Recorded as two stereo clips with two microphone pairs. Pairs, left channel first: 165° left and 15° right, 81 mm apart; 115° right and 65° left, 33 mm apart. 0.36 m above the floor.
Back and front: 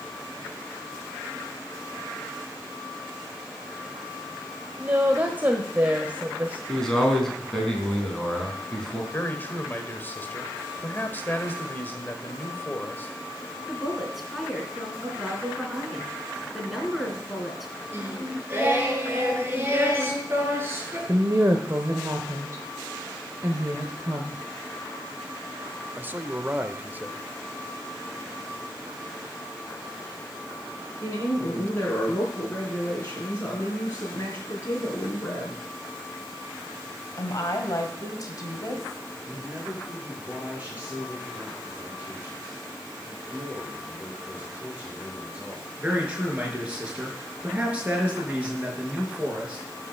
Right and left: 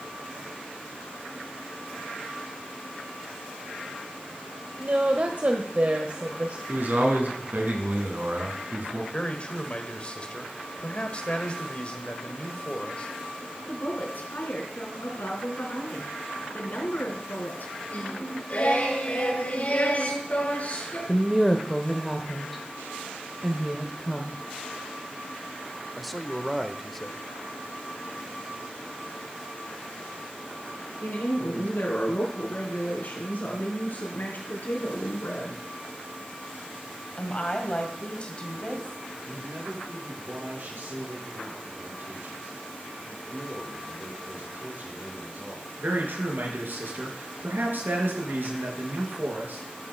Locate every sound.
4.8 s a woman speaking: 45° left, 1.2 m
6.7 s a man speaking: 85° left, 4 m
9.1 s a man speaking: 145° right, 1.7 m
13.7 s a woman speaking: 105° right, 3.5 m
17.9 s singing: 75° right, 4.5 m
21.1 s a woman speaking: 35° right, 1.1 m
26.0 s a man speaking: 35° right, 0.8 m
31.0 s a woman speaking: 130° right, 4 m
37.2 s a woman speaking: 165° right, 2.5 m
39.2 s a man speaking: 60° left, 6.5 m
45.8 s a man speaking: 60° left, 5 m